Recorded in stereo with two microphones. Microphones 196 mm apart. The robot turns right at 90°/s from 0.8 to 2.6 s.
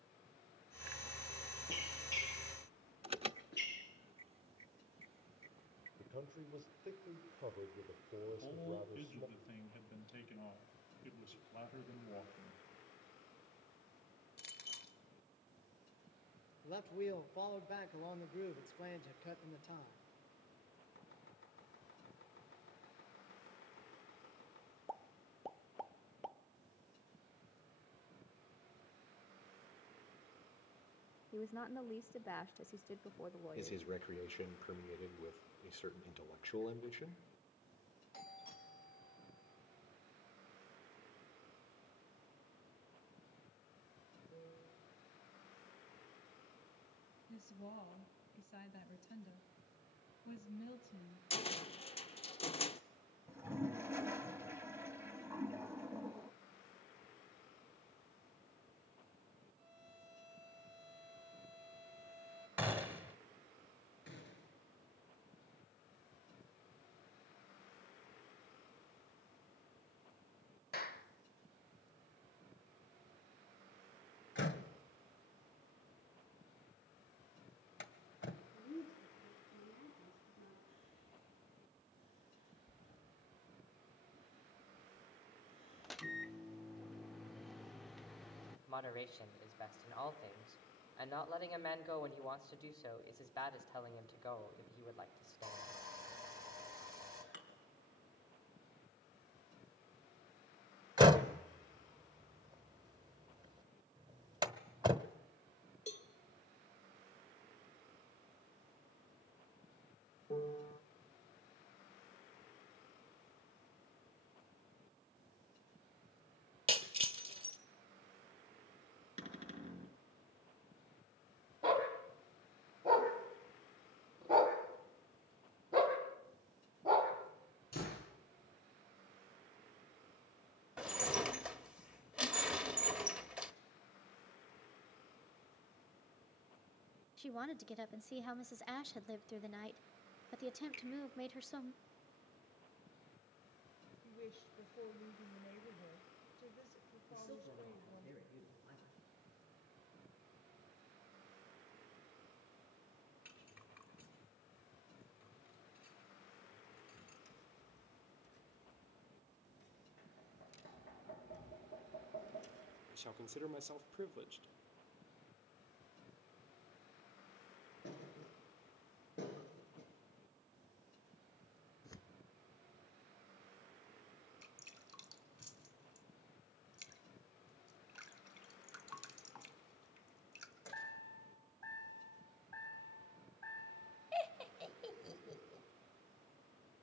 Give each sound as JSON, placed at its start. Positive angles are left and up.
{"t": 1.7, "sound": "a squeak", "side_deg": -20, "distance_m": 7.0}
{"t": 3.0, "sound": "an alarm", "side_deg": -30, "distance_m": 0.7}
{"t": 6.0, "sound": "a man speaking", "side_deg": -40, "distance_m": 1.3}
{"t": 8.3, "sound": "a man speaking", "side_deg": 50, "distance_m": 3.0}
{"t": 14.4, "sound": "a clink", "side_deg": 55, "distance_m": 1.1}
{"t": 16.6, "sound": "a man speaking", "side_deg": 45, "distance_m": 1.3}
{"t": 20.9, "sound": "chopping", "side_deg": 75, "distance_m": 4.5}
{"t": 24.9, "sound": "a pop", "side_deg": 0, "distance_m": 0.9}
{"t": 31.3, "sound": "a woman speaking", "side_deg": 10, "distance_m": 0.8}
{"t": 33.5, "sound": "a man speaking", "side_deg": 30, "distance_m": 1.4}
{"t": 38.1, "sound": "a doorbell", "side_deg": 50, "distance_m": 5.0}
{"t": 44.3, "sound": "a piano", "side_deg": 65, "distance_m": 3.5}
{"t": 47.3, "sound": "a woman speaking", "side_deg": 55, "distance_m": 2.5}
{"t": 51.3, "sound": "a cupboard door", "side_deg": 30, "distance_m": 0.6}
{"t": 53.3, "sound": "a toilet flushing", "side_deg": -10, "distance_m": 0.7}
{"t": 59.6, "sound": "a violin", "side_deg": -5, "distance_m": 4.0}
{"t": 62.6, "sound": "a gunshot", "side_deg": -10, "distance_m": 1.6}
{"t": 64.1, "sound": "a gunshot", "side_deg": 65, "distance_m": 3.5}
{"t": 70.7, "sound": "a clap", "side_deg": 50, "distance_m": 1.5}
{"t": 74.3, "sound": "a door slam", "side_deg": 75, "distance_m": 1.8}
{"t": 78.5, "sound": "a woman speaking", "side_deg": 70, "distance_m": 6.0}
{"t": 80.7, "sound": "whispering", "side_deg": 45, "distance_m": 3.0}
{"t": 85.8, "sound": "a microwave", "side_deg": 0, "distance_m": 0.5}
{"t": 88.7, "sound": "a man speaking", "side_deg": 20, "distance_m": 2.0}
{"t": 95.4, "sound": "sawing", "side_deg": -20, "distance_m": 4.0}
{"t": 97.3, "sound": "dishes clattering", "side_deg": 70, "distance_m": 3.0}
{"t": 101.0, "sound": "a door slam", "side_deg": -20, "distance_m": 1.3}
{"t": 105.9, "sound": "a cowbell", "side_deg": 35, "distance_m": 1.6}
{"t": 110.3, "sound": "a piano", "side_deg": 35, "distance_m": 1.7}
{"t": 116.7, "sound": "breaking glass", "side_deg": -30, "distance_m": 1.0}
{"t": 119.2, "sound": "a cupboard door", "side_deg": -35, "distance_m": 3.0}
{"t": 121.6, "sound": "a dog barking", "side_deg": -25, "distance_m": 4.0}
{"t": 127.7, "sound": "a door slam", "side_deg": 50, "distance_m": 10.0}
{"t": 130.8, "sound": "dishes clattering", "side_deg": -5, "distance_m": 1.1}
{"t": 137.2, "sound": "a woman speaking", "side_deg": 0, "distance_m": 0.7}
{"t": 140.7, "sound": "a finger snap", "side_deg": 40, "distance_m": 5.0}
{"t": 144.0, "sound": "a woman speaking", "side_deg": 60, "distance_m": 1.6}
{"t": 147.1, "sound": "a man speaking", "side_deg": 80, "distance_m": 8.5}
{"t": 153.2, "sound": "a rattle", "side_deg": -10, "distance_m": 6.0}
{"t": 157.2, "sound": "tapping", "side_deg": 65, "distance_m": 4.5}
{"t": 162.9, "sound": "a man speaking", "side_deg": -35, "distance_m": 1.0}
{"t": 167.8, "sound": "a thud", "side_deg": 65, "distance_m": 6.5}
{"t": 171.8, "sound": "tearing paper", "side_deg": 20, "distance_m": 0.8}
{"t": 174.4, "sound": "dripping", "side_deg": -5, "distance_m": 2.0}
{"t": 180.7, "sound": "a chime", "side_deg": 15, "distance_m": 9.5}
{"t": 184.1, "sound": "laughter", "side_deg": -5, "distance_m": 1.9}